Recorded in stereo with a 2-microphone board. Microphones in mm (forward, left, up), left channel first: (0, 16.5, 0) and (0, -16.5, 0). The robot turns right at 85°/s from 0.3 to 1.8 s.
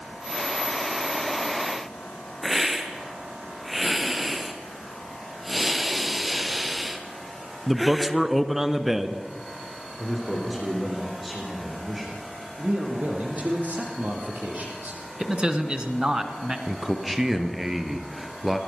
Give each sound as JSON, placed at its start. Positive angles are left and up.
{"t": 2.4, "sound": "a hiss", "side_deg": -5, "distance_m": 1.7}
{"t": 7.7, "sound": "a man speaking", "side_deg": -10, "distance_m": 1.3}
{"t": 10.0, "sound": "a man speaking", "side_deg": -5, "distance_m": 8.5}
{"t": 12.6, "sound": "a man speaking", "side_deg": -55, "distance_m": 7.0}
{"t": 15.2, "sound": "a man speaking", "side_deg": -30, "distance_m": 1.8}
{"t": 16.7, "sound": "a man speaking", "side_deg": -15, "distance_m": 2.5}